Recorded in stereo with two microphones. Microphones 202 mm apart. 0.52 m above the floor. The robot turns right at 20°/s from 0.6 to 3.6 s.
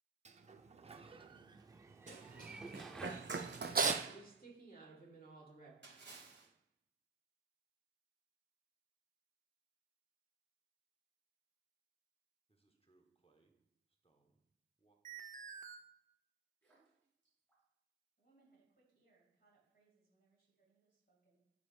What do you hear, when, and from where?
0.2 s a sliding door: 45° right, 0.5 m; by 3.1 s 5° left, 0.5 m
2.1 s running footsteps: 35° right (ahead or behind), 3 m; by 4.0 s 30° right (ahead or behind), 0.7 m
4.0 s a woman speaking: 45° left (ahead or behind), 1.7 m
5.8 s a splash: 60° right (ahead or behind), 3 m
12.5 s a man speaking: 30° left (ahead or behind), 0.9 m
15.1 s an alarm: 40° right (ahead or behind), 0.7 m
16.6 s a splash: 10° left (ahead or behind), 4.5 m
18.2 s a woman speaking: 50° left (ahead or behind), 3 m